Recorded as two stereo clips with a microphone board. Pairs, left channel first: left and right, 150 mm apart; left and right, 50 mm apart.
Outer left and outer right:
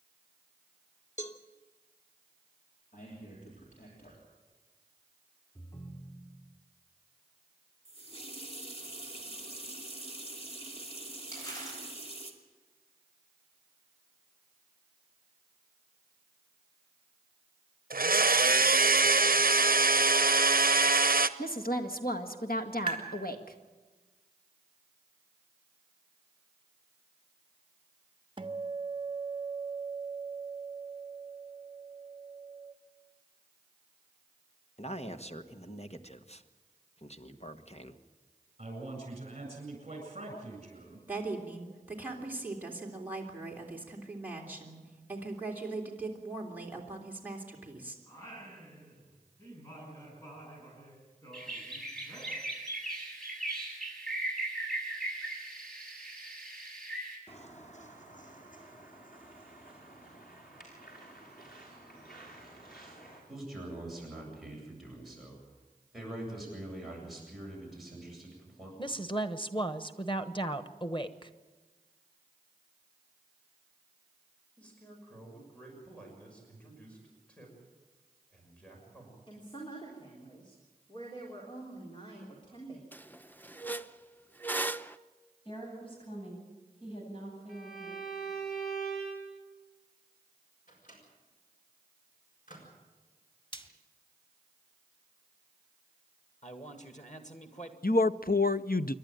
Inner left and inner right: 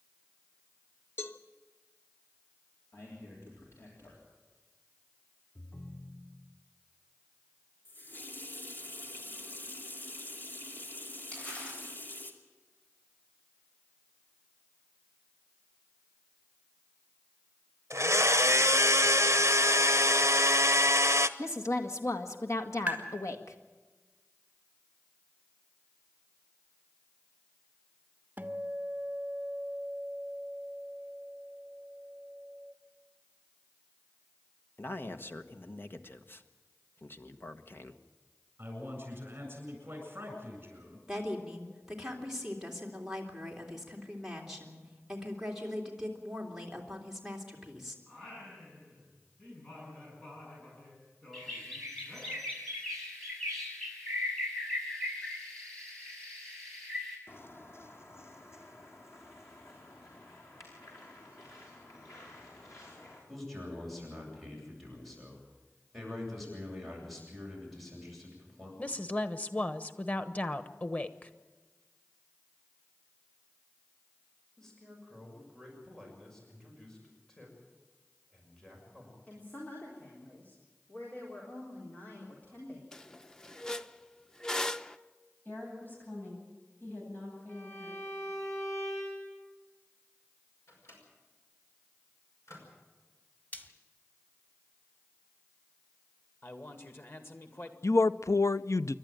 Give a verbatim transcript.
I am here to protect her. Missus Levis was, without doubt, awake. And I answer in the negative, continued Barbicane. I want you to answer me quite frankly, June. That evening, the Count received us in the library of his country mansion and congratulated Dick warmly upon his masterpiece. Those journalists are not paid for doing so. They write this merely out of a spirit of a disinterested compliance. Missus Levis was, without doubt, awake. The Scarecrow, with great politeness, introduced Tip and Jack Pumpkin. In some other families, where there were only nine or ten babies. Eric was coming. He had not failed her. I want you to answer me quite... You are poor, you did...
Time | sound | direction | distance
1.2 | a cowbell | 50° left (ahead or behind) | 1.2 m
2.9 | a man speaking | 65° left (ahead or behind) | 4 m
5.5 | a ringtone | 30° left (ahead or behind) | 1.8 m
7.8 | a running tap | 40° left (ahead or behind) | 2.5 m
11.3 | crumpling | 20° left (ahead or behind) | 8.5 m
17.9 | a blender | 75° right (ahead or behind) | 0.7 m
21.4 | a woman speaking | 80° left | 1.8 m
22.9 | tapping | 35° right (ahead or behind) | 3 m
28.4 | a guitar | 35° right (ahead or behind) | 1.1 m
34.8 | a man speaking | 45° left (ahead or behind) | 1.2 m
38.6 | a man speaking | 45° right (ahead or behind) | 7.5 m
41.1 | a woman speaking | 10° right (ahead or behind) | 3.5 m
48.1 | singing | 20° left (ahead or behind) | 8 m
51.3 | a bird | 5° left (ahead or behind) | 7.5 m
57.3 | footsteps | 45° left (ahead or behind) | 1.9 m
63.3 | a man speaking | centre (ahead or behind) | 8.5 m
68.8 | a woman speaking | 35° left (ahead or behind) | 1.1 m
74.6 | a man speaking | 10° left (ahead or behind) | 5.5 m
79.3 | a woman speaking | 35° left (ahead or behind) | 4 m
82.9 | a squeak | 10° left (ahead or behind) | 0.5 m
85.5 | a woman speaking | 35° left (ahead or behind) | 9.5 m
87.5 | a violin | 80° left | 5.5 m
90.7 | a microwave | 65° left (ahead or behind) | 5.5 m
93.5 | frying | 35° left (ahead or behind) | 1.5 m
96.4 | a man speaking | 55° left (ahead or behind) | 2.0 m
97.8 | a man speaking | 75° left (ahead or behind) | 0.5 m